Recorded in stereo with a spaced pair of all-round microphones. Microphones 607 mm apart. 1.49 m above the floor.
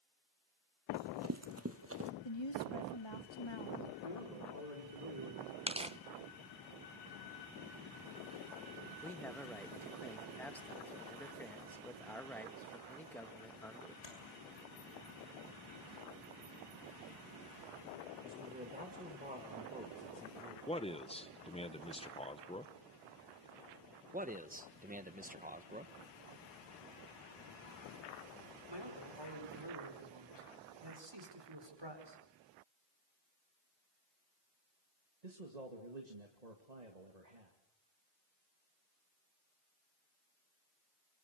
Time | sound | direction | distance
0.9 | running footsteps | 25° right (ahead or behind) | 1.6 m
2.2 | a woman speaking | 45° left (ahead or behind) | 1.5 m
4.0 | a man speaking | 85° left | 4 m
5.7 | tearing paper | 10° right (ahead or behind) | 0.8 m
9.0 | a man speaking | 5° left (ahead or behind) | 1.6 m
14.0 | tapping | 80° left | 9 m
18.2 | a man speaking | 10° right (ahead or behind) | 4.5 m
20.7 | a man speaking | 10° left (ahead or behind) | 0.9 m
24.1 | a man speaking | 15° right (ahead or behind) | 1.0 m
28.7 | a man speaking | 40° right (ahead or behind) | 5 m
35.2 | a man speaking | 85° right | 2.5 m